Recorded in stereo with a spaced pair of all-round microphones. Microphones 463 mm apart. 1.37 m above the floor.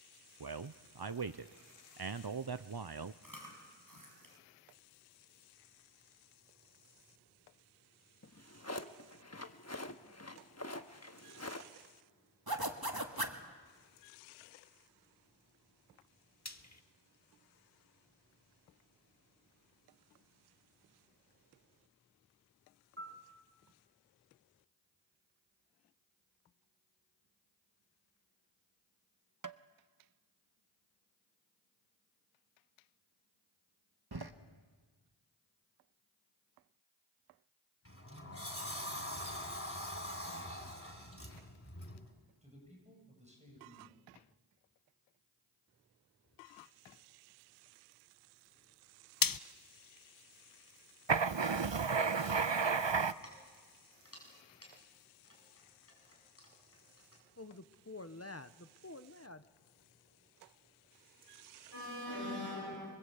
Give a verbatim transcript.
Well, I waited, and all that while... Oh, the poor lad, the poor lad.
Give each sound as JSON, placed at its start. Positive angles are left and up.
{"t": 0.4, "sound": "a man speaking", "side_deg": -55, "distance_m": 0.6}
{"t": 3.2, "sound": "chewing", "side_deg": -45, "distance_m": 6.0}
{"t": 8.2, "sound": "a drawer", "side_deg": 35, "distance_m": 1.1}
{"t": 12.5, "sound": "a zipper", "side_deg": -50, "distance_m": 2.0}
{"t": 16.4, "sound": "frying", "side_deg": 35, "distance_m": 1.2}
{"t": 23.0, "sound": "a piano", "side_deg": -25, "distance_m": 4.0}
{"t": 29.4, "sound": "tapping", "side_deg": -40, "distance_m": 0.7}
{"t": 34.1, "sound": "a door slam", "side_deg": -55, "distance_m": 1.3}
{"t": 37.9, "sound": "a sliding door", "side_deg": 30, "distance_m": 4.0}
{"t": 42.4, "sound": "a man speaking", "side_deg": -15, "distance_m": 8.5}
{"t": 49.2, "sound": "frying", "side_deg": 50, "distance_m": 0.6}
{"t": 51.1, "sound": "writing", "side_deg": -65, "distance_m": 0.7}
{"t": 53.2, "sound": "keys jangling", "side_deg": 30, "distance_m": 8.0}
{"t": 57.4, "sound": "a man speaking", "side_deg": 30, "distance_m": 1.0}
{"t": 61.7, "sound": "an alarm", "side_deg": 55, "distance_m": 6.5}